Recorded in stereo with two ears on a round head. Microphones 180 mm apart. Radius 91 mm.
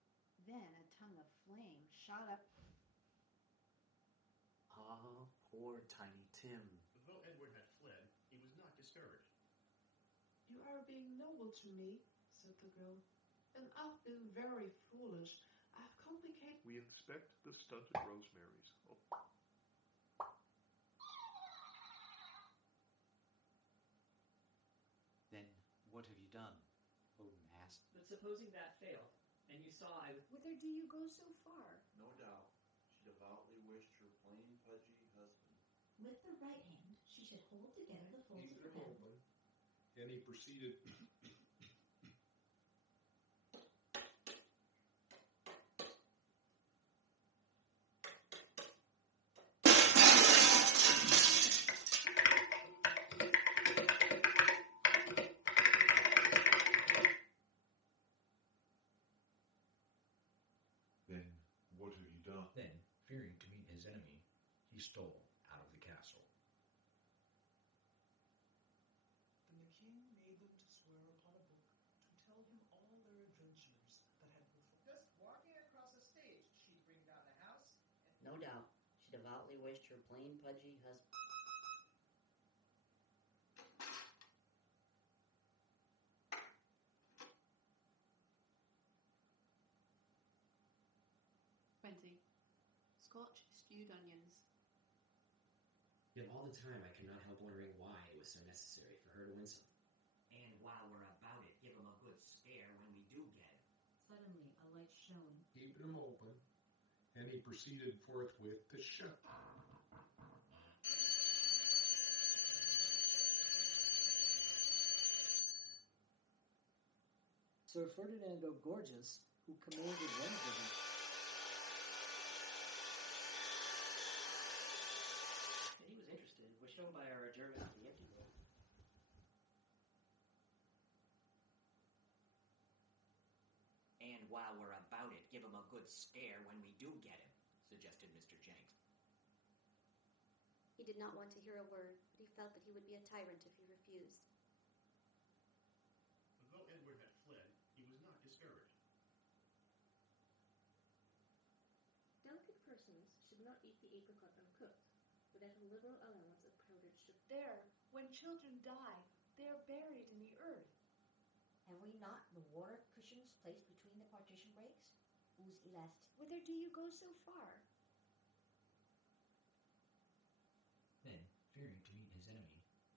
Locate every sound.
0.4 s a woman speaking: 40° left (ahead or behind), 0.8 m
2.5 s a thud: 50° right (ahead or behind), 6.5 m
4.7 s a man speaking: 15° right (ahead or behind), 1.4 m
6.9 s a man speaking: 55° left (ahead or behind), 3 m
10.5 s a woman speaking: 65° left (ahead or behind), 2.5 m
16.6 s a man speaking: 10° left (ahead or behind), 0.8 m
17.9 s a pop: 5° right (ahead or behind), 1.4 m
21.0 s laughter: 40° right (ahead or behind), 2.5 m
25.3 s a man speaking: centre (ahead or behind), 1.2 m
27.9 s a man speaking: 50° right (ahead or behind), 6 m
30.3 s a woman speaking: 30° left (ahead or behind), 1.3 m
31.9 s a man speaking: 55° right (ahead or behind), 6 m
36.0 s a woman speaking: 80° right, 4 m
38.4 s a man speaking: 60° left (ahead or behind), 3 m
40.8 s a cough: 60° right (ahead or behind), 6 m
43.5 s hammering: 40° right (ahead or behind), 3.5 m
49.6 s breaking glass: 60° right (ahead or behind), 1.1 m
51.7 s typing on a keyboard: 65° left (ahead or behind), 1.1 m
61.1 s a man speaking: 40° right (ahead or behind), 3 m
62.5 s a man speaking: 70° right (ahead or behind), 3 m
69.5 s a woman speaking: 75° right (ahead or behind), 4 m
74.8 s a woman speaking: 50° right (ahead or behind), 5.5 m
78.2 s a man speaking: 50° left (ahead or behind), 2.5 m
81.1 s an alarm clock: 85° right, 5 m
83.6 s a drawer: 85° left, 0.9 m
86.3 s a clap: 60° left (ahead or behind), 3.5 m
91.8 s a woman speaking: 40° right (ahead or behind), 1.3 m
96.2 s a man speaking: 80° right, 6.5 m
100.3 s a man speaking: 85° right, 6.5 m
104.0 s a woman speaking: 80° right, 7 m
105.5 s a man speaking: 70° left (ahead or behind), 4 m
109.2 s a cupboard door: 45° right (ahead or behind), 5.5 m
110.8 s a bell: 25° left (ahead or behind), 4.5 m
117.7 s a man speaking: 25° right (ahead or behind), 1.2 m
119.7 s a hair dryer: 45° left (ahead or behind), 5 m
125.8 s a man speaking: 40° right (ahead or behind), 5 m
127.5 s a bird: 45° left (ahead or behind), 5 m
134.0 s a man speaking: 50° right (ahead or behind), 2.5 m
140.8 s a woman speaking: 45° left (ahead or behind), 1.0 m
146.4 s a man speaking: 75° right (ahead or behind), 4 m
152.2 s a woman speaking: 50° left (ahead or behind), 1.1 m
157.3 s a woman speaking: 60° right (ahead or behind), 1.9 m
161.7 s a woman speaking: centre (ahead or behind), 2.5 m
166.2 s a woman speaking: 30° left (ahead or behind), 1.0 m
171.0 s a man speaking: 75° left (ahead or behind), 3.5 m